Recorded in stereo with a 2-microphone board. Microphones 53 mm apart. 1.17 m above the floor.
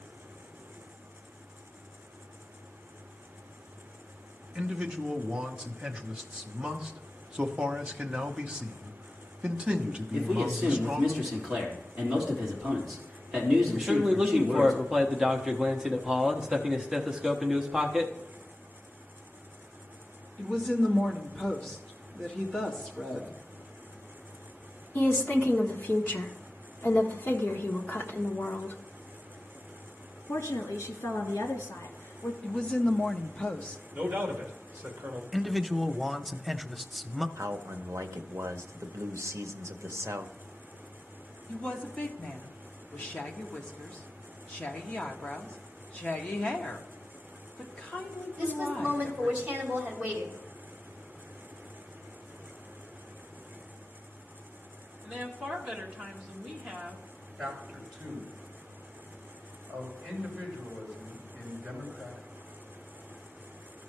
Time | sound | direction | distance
4.5 | a man speaking | 20° right (ahead or behind) | 0.9 m
10.1 | a man speaking | 5° right (ahead or behind) | 3 m
13.7 | a man speaking | 15° right (ahead or behind) | 1.0 m
20.4 | a woman speaking | 10° left (ahead or behind) | 2.0 m
24.9 | a woman speaking | 35° left (ahead or behind) | 1.2 m
30.3 | a woman speaking | 70° left (ahead or behind) | 2.0 m
32.4 | a woman speaking | 20° left (ahead or behind) | 0.6 m
33.9 | a man speaking | 35° right (ahead or behind) | 1.6 m
35.3 | a man speaking | centre (ahead or behind) | 0.5 m
37.4 | a man speaking | 65° right (ahead or behind) | 0.8 m
41.5 | a woman speaking | 20° left (ahead or behind) | 1.2 m
48.4 | a woman speaking | 30° right (ahead or behind) | 3 m
55.0 | a woman speaking | 20° right (ahead or behind) | 1.6 m
57.4 | a man speaking | centre (ahead or behind) | 5 m